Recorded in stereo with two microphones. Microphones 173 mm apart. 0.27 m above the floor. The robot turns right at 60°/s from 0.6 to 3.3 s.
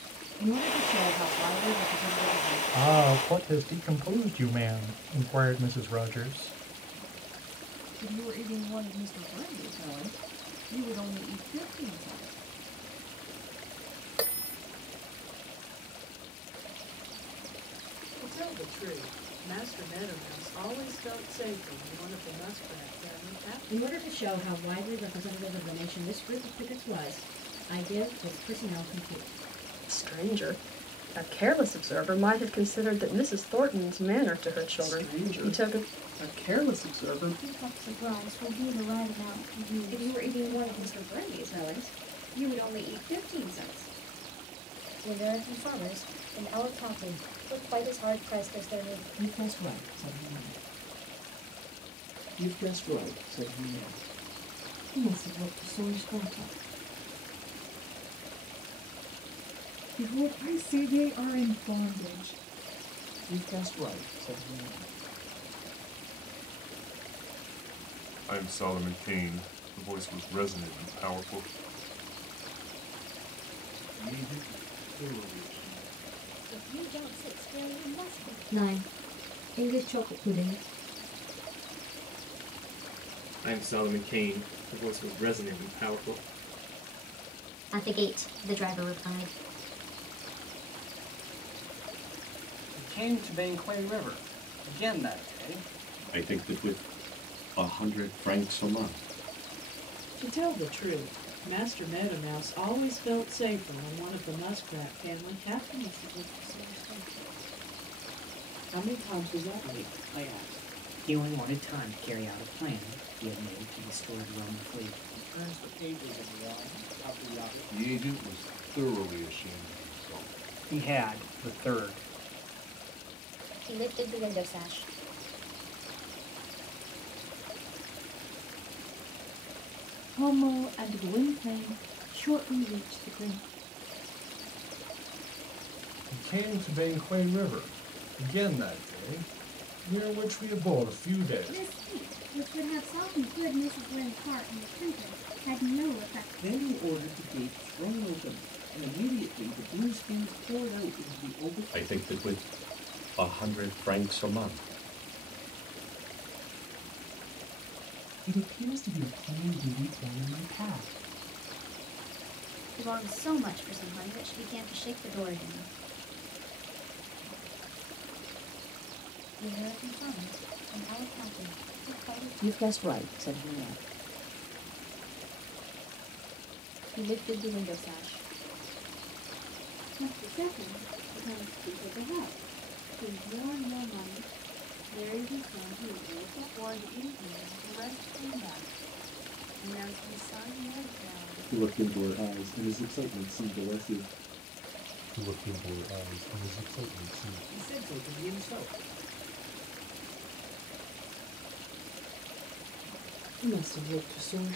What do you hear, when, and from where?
0.4 s a woman speaking: 90° right, 2 m; by 2.6 s 30° left, 2 m
2.7 s a man speaking: 25° right (ahead or behind), 1.0 m; by 6.5 s 15° right (ahead or behind), 1.0 m
8.0 s a woman speaking: 10° right (ahead or behind), 2.0 m
14.2 s a bell: 10° right (ahead or behind), 0.9 m
18.2 s a woman speaking: 20° left (ahead or behind), 3.5 m
23.7 s a woman speaking: 60° left (ahead or behind), 3 m
29.9 s a woman speaking: 5° right (ahead or behind), 1.2 m
34.8 s a woman speaking: 50° left (ahead or behind), 1.5 m
37.4 s a woman speaking: 25° left (ahead or behind), 1.5 m
39.9 s a woman speaking: 70° left (ahead or behind), 3.5 m
45.0 s a woman speaking: 20° right (ahead or behind), 1.1 m
49.2 s a woman speaking: 55° left (ahead or behind), 2.5 m
52.4 s a woman speaking: 50° left (ahead or behind), 2.5 m
55.0 s a woman speaking: 15° right (ahead or behind), 1.7 m
60.0 s a woman speaking: 50° left (ahead or behind), 2.5 m
63.3 s a woman speaking: 20° left (ahead or behind), 1.3 m
68.3 s a man speaking: 25° left (ahead or behind), 1.0 m
74.0 s a man speaking: 55° left (ahead or behind), 2 m
76.5 s a woman speaking: 30° left (ahead or behind), 1.0 m
78.5 s a woman speaking: 55° left (ahead or behind), 2 m
83.4 s a man speaking: 60° left (ahead or behind), 3 m
87.7 s a woman speaking: 10° left (ahead or behind), 2.5 m
92.8 s a man speaking: 20° left (ahead or behind), 1.8 m
96.1 s a man speaking: 50° left (ahead or behind), 1.7 m
100.2 s a woman speaking: 35° left (ahead or behind), 3.5 m
105.7 s a woman speaking: 50° left (ahead or behind), 4.5 m
108.7 s a woman speaking: 45° left (ahead or behind), 4 m
111.1 s a man speaking: 40° left (ahead or behind), 2.5 m
115.1 s a man speaking: 60° left (ahead or behind), 3 m
117.7 s a man speaking: 25° left (ahead or behind), 1.5 m
120.7 s a man speaking: 15° left (ahead or behind), 1.0 m
123.7 s a woman speaking: 20° right (ahead or behind), 1.2 m
130.2 s a woman speaking: 35° left (ahead or behind), 1.9 m
136.1 s a man speaking: 25° right (ahead or behind), 1.6 m
141.5 s a woman speaking: 50° left (ahead or behind), 4.5 m
146.4 s a woman speaking: 50° left (ahead or behind), 3.5 m
151.7 s a man speaking: 25° left (ahead or behind), 1.3 m
158.3 s a woman speaking: 20° right (ahead or behind), 1.6 m
162.8 s a woman speaking: 5° right (ahead or behind), 1.1 m
169.4 s a woman speaking: 45° left (ahead or behind), 1.7 m
172.4 s a woman speaking: 20° left (ahead or behind), 1.3 m
177.0 s a woman speaking: 20° left (ahead or behind), 1.3 m
180.0 s a woman speaking: 35° left (ahead or behind), 3.5 m
186.5 s a woman speaking: 15° left (ahead or behind), 2 m
191.5 s a man speaking: 35° left (ahead or behind), 1.2 m
195.2 s a man speaking: 35° right (ahead or behind), 1.0 m
197.5 s a man speaking: 35° left (ahead or behind), 3.5 m
203.4 s a woman speaking: 65° left (ahead or behind), 3.5 m